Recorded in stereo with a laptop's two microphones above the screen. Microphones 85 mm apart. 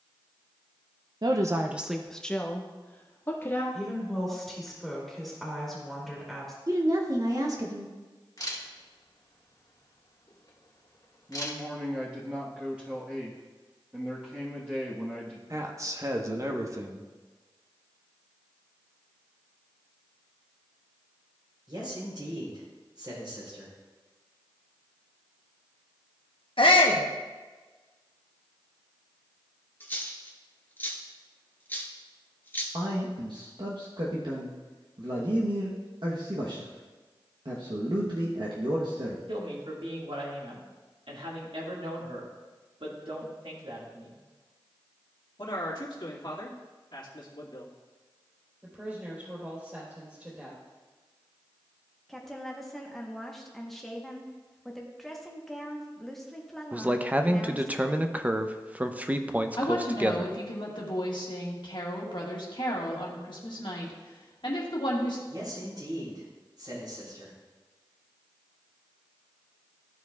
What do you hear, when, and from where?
1.2 s a woman speaking: 50° right (ahead or behind), 0.5 m; by 3.6 s 25° left (ahead or behind), 1.8 m
3.7 s a woman speaking: 5° right (ahead or behind), 2 m
6.7 s a woman speaking: 40° right (ahead or behind), 1.0 m
8.4 s a camera shutter: 45° left (ahead or behind), 1.9 m
11.3 s a man speaking: 15° right (ahead or behind), 1.2 m
15.5 s a man speaking: 35° right (ahead or behind), 1.1 m
21.7 s a man speaking: 55° right (ahead or behind), 3.5 m
26.6 s a shout: 80° left, 0.9 m
29.8 s a dropped coin: 20° left (ahead or behind), 1.9 m
32.7 s a man speaking: 60° right (ahead or behind), 0.9 m
39.3 s a man speaking: 85° right, 1.8 m
45.4 s a man speaking: 60° left (ahead or behind), 1.9 m
48.6 s a woman speaking: 25° right (ahead or behind), 3 m
52.1 s a woman speaking: centre (ahead or behind), 0.9 m
56.7 s a man speaking: 15° right (ahead or behind), 0.6 m
59.6 s a woman speaking: 60° left (ahead or behind), 1.5 m
65.3 s a man speaking: 50° right (ahead or behind), 3 m